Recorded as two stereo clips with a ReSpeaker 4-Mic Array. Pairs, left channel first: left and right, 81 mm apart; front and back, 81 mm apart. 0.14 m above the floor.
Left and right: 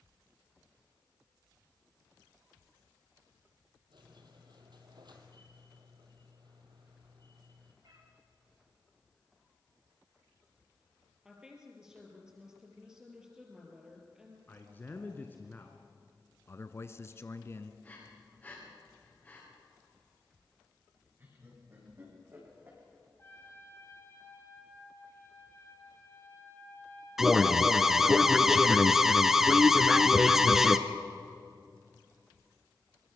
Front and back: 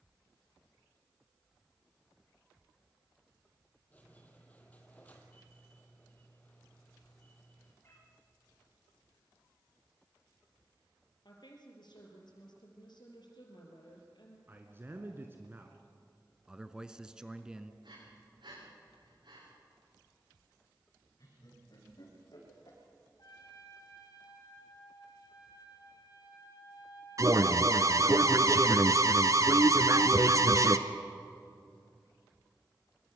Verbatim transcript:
I fancy the servants must have misunderstood my letter, and I examined its mouth. Other voices joined in. Warning. Corporate shipment. Please evacuate the ship.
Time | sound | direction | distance
3.9 | a squeak | 70° right | 2.5 m
7.8 | a cat meowing | 60° right | 10 m
11.2 | a woman speaking | 10° right | 3.5 m
14.5 | a man speaking | 140° left | 1.6 m
16.5 | a man speaking | 105° left | 1.2 m
17.8 | breathing | 160° left | 9.5 m
21.2 | laughter | 35° right | 9.5 m
23.2 | a trumpet | 35° left | 5 m
27.2 | an alarm | 175° right | 0.9 m